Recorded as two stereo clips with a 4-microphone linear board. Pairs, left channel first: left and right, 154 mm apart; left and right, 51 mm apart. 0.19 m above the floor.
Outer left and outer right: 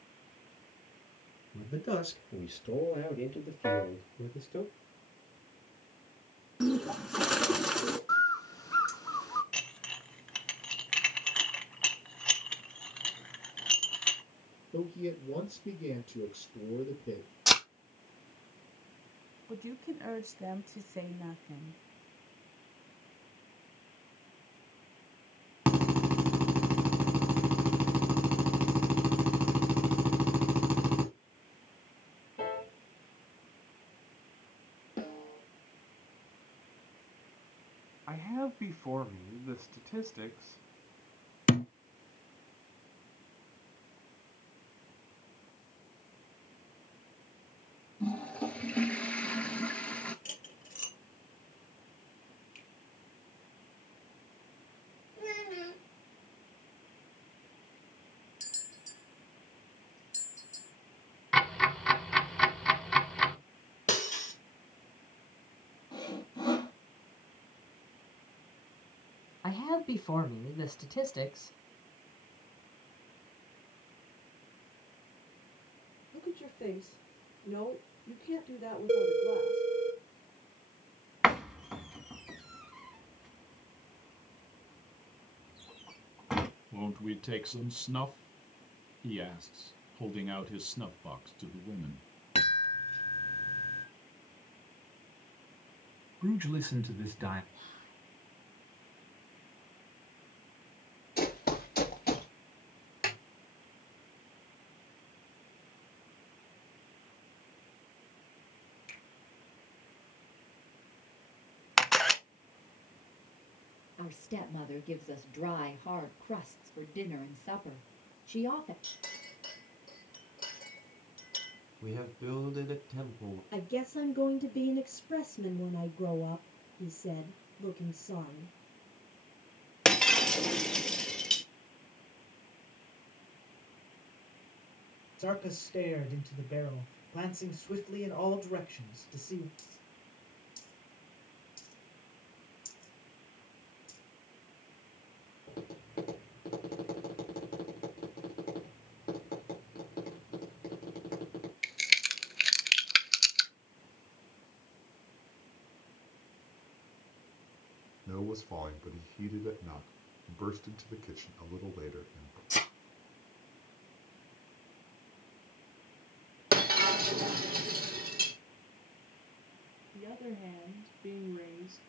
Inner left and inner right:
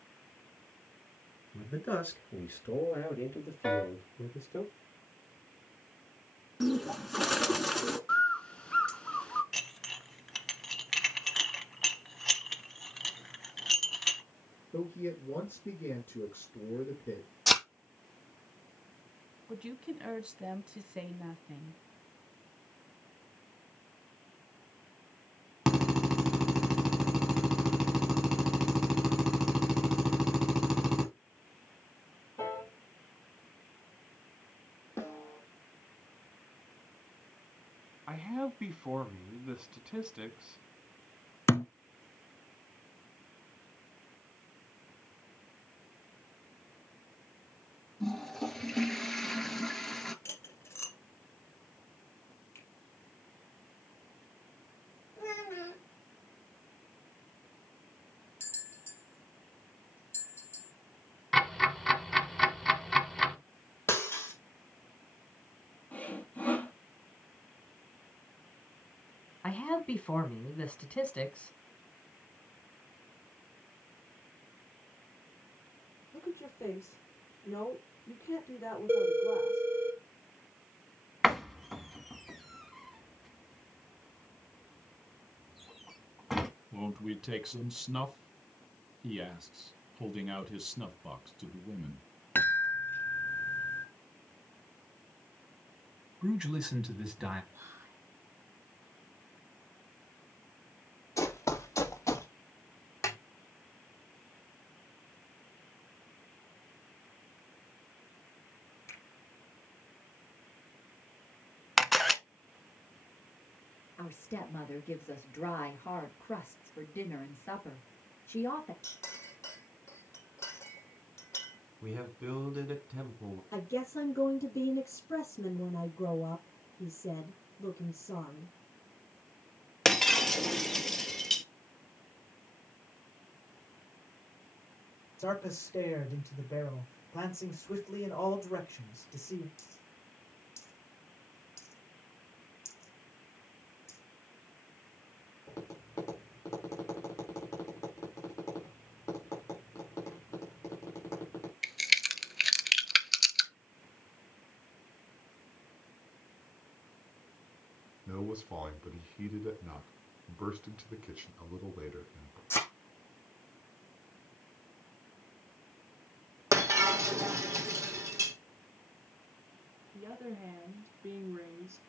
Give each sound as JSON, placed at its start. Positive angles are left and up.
{"t": 1.5, "sound": "a man speaking", "side_deg": 30, "distance_m": 2.5}
{"t": 3.6, "sound": "a piano", "side_deg": 15, "distance_m": 1.0}
{"t": 6.6, "sound": "a bird", "side_deg": 0, "distance_m": 0.9}
{"t": 8.1, "sound": "a bird", "side_deg": 20, "distance_m": 1.2}
{"t": 9.5, "sound": "dishes clattering", "side_deg": 5, "distance_m": 0.7}
{"t": 14.7, "sound": "a man speaking", "side_deg": 45, "distance_m": 3.0}
{"t": 17.5, "sound": "a thud", "side_deg": 0, "distance_m": 0.7}
{"t": 19.5, "sound": "a woman speaking", "side_deg": -20, "distance_m": 1.1}
{"t": 25.7, "sound": "a drill", "side_deg": -10, "distance_m": 2.0}
{"t": 32.4, "sound": "a piano", "side_deg": 70, "distance_m": 5.5}
{"t": 35.0, "sound": "a snare drum", "side_deg": 60, "distance_m": 3.5}
{"t": 38.1, "sound": "a man speaking", "side_deg": -15, "distance_m": 1.2}
{"t": 41.5, "sound": "a thud", "side_deg": 60, "distance_m": 0.9}
{"t": 48.0, "sound": "a toilet flushing", "side_deg": 5, "distance_m": 0.8}
{"t": 50.2, "sound": "cutlery clinking", "side_deg": 60, "distance_m": 1.6}
{"t": 52.5, "sound": "a finger snap", "side_deg": 55, "distance_m": 4.5}
{"t": 55.2, "sound": "a child speaking", "side_deg": 60, "distance_m": 5.0}
{"t": 58.4, "sound": "a bell", "side_deg": 50, "distance_m": 4.5}
{"t": 61.3, "sound": "ticking", "side_deg": 0, "distance_m": 1.6}
{"t": 63.9, "sound": "breaking glass", "side_deg": 55, "distance_m": 2.5}
{"t": 65.9, "sound": "sawing", "side_deg": 30, "distance_m": 0.8}
{"t": 69.4, "sound": "a man speaking", "side_deg": 25, "distance_m": 1.4}
{"t": 76.1, "sound": "a woman speaking", "side_deg": 65, "distance_m": 4.5}
{"t": 78.9, "sound": "a phone ringing", "side_deg": -55, "distance_m": 2.5}
{"t": 81.2, "sound": "a door slam", "side_deg": -5, "distance_m": 1.0}
{"t": 86.7, "sound": "a man speaking", "side_deg": -5, "distance_m": 1.1}
{"t": 92.3, "sound": "a chime", "side_deg": 40, "distance_m": 1.7}
{"t": 96.2, "sound": "a man speaking", "side_deg": -15, "distance_m": 1.7}
{"t": 97.5, "sound": "whispering", "side_deg": -60, "distance_m": 2.5}
{"t": 101.2, "sound": "running footsteps", "side_deg": 85, "distance_m": 1.8}
{"t": 103.0, "sound": "a snare drum", "side_deg": 80, "distance_m": 1.4}
{"t": 108.9, "sound": "a finger snap", "side_deg": 70, "distance_m": 4.5}
{"t": 111.8, "sound": "a camera shutter", "side_deg": 0, "distance_m": 0.7}
{"t": 114.0, "sound": "a woman speaking", "side_deg": 50, "distance_m": 3.0}
{"t": 118.8, "sound": "a clink", "side_deg": 65, "distance_m": 4.5}
{"t": 121.8, "sound": "a man speaking", "side_deg": -25, "distance_m": 1.8}
{"t": 123.5, "sound": "a woman speaking", "side_deg": 75, "distance_m": 4.5}
{"t": 129.8, "sound": "breaking glass", "side_deg": 5, "distance_m": 0.7}
{"t": 135.2, "sound": "a man speaking", "side_deg": 65, "distance_m": 4.5}
{"t": 139.6, "sound": "a dropped coin", "side_deg": 65, "distance_m": 4.0}
{"t": 145.5, "sound": "tapping", "side_deg": 70, "distance_m": 4.0}
{"t": 151.6, "sound": "a crack", "side_deg": 0, "distance_m": 0.6}
{"t": 158.1, "sound": "a man speaking", "side_deg": -25, "distance_m": 1.9}
{"t": 162.5, "sound": "a thud", "side_deg": 50, "distance_m": 4.0}
{"t": 166.5, "sound": "breaking glass", "side_deg": -75, "distance_m": 1.6}
{"t": 169.9, "sound": "a woman speaking", "side_deg": -60, "distance_m": 2.5}